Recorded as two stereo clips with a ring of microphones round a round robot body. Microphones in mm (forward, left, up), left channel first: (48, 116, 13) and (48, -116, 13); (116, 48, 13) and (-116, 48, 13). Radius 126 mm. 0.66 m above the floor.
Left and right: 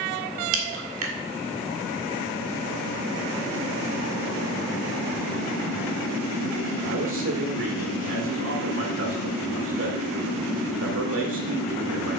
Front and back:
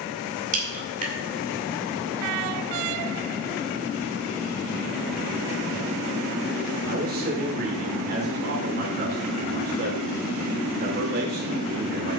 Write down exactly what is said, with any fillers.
I was sitting reading as is often my custom in the house bedroom. Never lay sleeping near my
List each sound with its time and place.
0.5 s a crack: 120° right, 1.7 m
6.8 s a man speaking: 130° right, 2.0 m